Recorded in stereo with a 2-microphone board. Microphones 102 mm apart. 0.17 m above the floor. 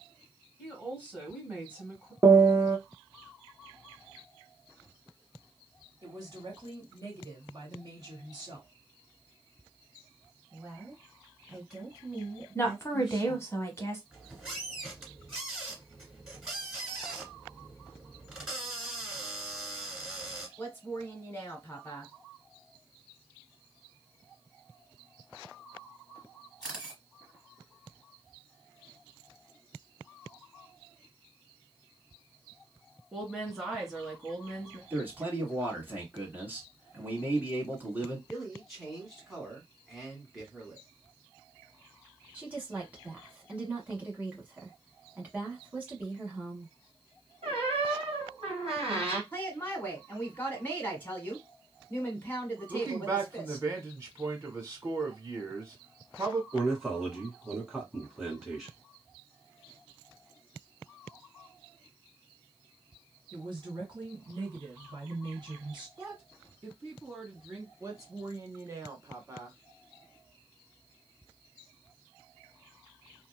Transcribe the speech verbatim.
Here also we made some equipment. It was directly negative by the Major himself. Well, I don't mean... Not for a day or so, I guess. What's worrying you now, Papa? Old men's eyes are like old men's... There is plenty of water, thank goodness, and we may be able to live in... Billy changed color and bit her lip. She disliked Bath and did not think it agreed with her, and Bath was to be her home. Play it my way, and we've got it made, I tell you. Newman pounded the table with his fist. Looking back from the vantage point of a score of years, probably... Ornithology on a cotton plantation. It was directly negative by the Major himself. What? If people are to drink, what's worrying you now, Papa?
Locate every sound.
0.6 s a woman speaking: 10° right (ahead or behind), 1.5 m
2.2 s a piano: 25° right (ahead or behind), 0.6 m
6.0 s a woman speaking: 40° right (ahead or behind), 1.8 m
10.5 s a woman speaking: 5° right (ahead or behind), 2 m
12.6 s a woman speaking: 25° left (ahead or behind), 1.0 m
14.1 s a squeak: 5° right (ahead or behind), 1.6 m
20.6 s a woman speaking: 25° left (ahead or behind), 1.3 m
26.6 s a camera shutter: 5° right (ahead or behind), 2.0 m
33.1 s a woman speaking: centre (ahead or behind), 1.6 m
34.9 s a man speaking: 20° right (ahead or behind), 1.6 m
38.3 s a man speaking: centre (ahead or behind), 1.5 m
42.3 s a woman speaking: 15° right (ahead or behind), 1.0 m
47.4 s a squeak: 65° right (ahead or behind), 1.6 m
49.3 s a woman speaking: 20° left (ahead or behind), 1.2 m
52.7 s a man speaking: 30° right (ahead or behind), 1.3 m
56.5 s a man speaking: 5° right (ahead or behind), 1.5 m
63.3 s a woman speaking: 50° right (ahead or behind), 2 m
66.0 s a woman speaking: 10° right (ahead or behind), 2 m
67.8 s a woman speaking: 35° right (ahead or behind), 1.1 m